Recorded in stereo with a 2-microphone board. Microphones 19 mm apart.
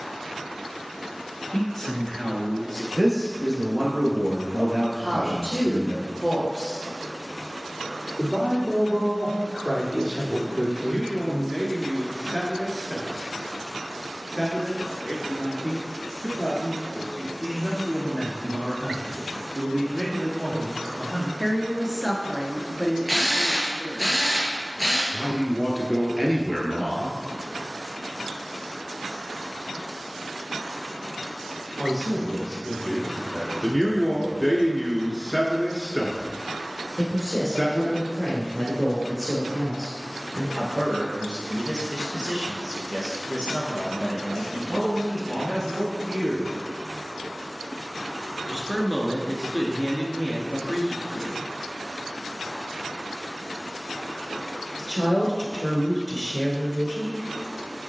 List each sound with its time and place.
1.5 s a man speaking: 15° left (ahead or behind), 1.2 m
2.9 s a man speaking: 40° right (ahead or behind), 2.0 m
5.0 s a woman speaking: 45° right (ahead or behind), 3 m
8.2 s a man speaking: 50° right (ahead or behind), 3 m
10.8 s a man speaking: 25° right (ahead or behind), 1.5 m
17.4 s a man speaking: 10° left (ahead or behind), 1.8 m
21.4 s a woman speaking: 20° left (ahead or behind), 1.1 m
23.1 s a drill: 20° right (ahead or behind), 2 m
25.1 s a man speaking: 25° right (ahead or behind), 1.4 m
31.8 s a man speaking: 30° right (ahead or behind), 2.5 m
33.6 s a man speaking: 5° right (ahead or behind), 1.2 m
37.0 s a man speaking: 35° left (ahead or behind), 2 m
40.6 s a man speaking: 55° right (ahead or behind), 1.9 m
44.7 s a man speaking: 60° right (ahead or behind), 2.5 m
48.5 s a man speaking: 20° right (ahead or behind), 1.1 m
54.8 s a woman speaking: 20° left (ahead or behind), 1.2 m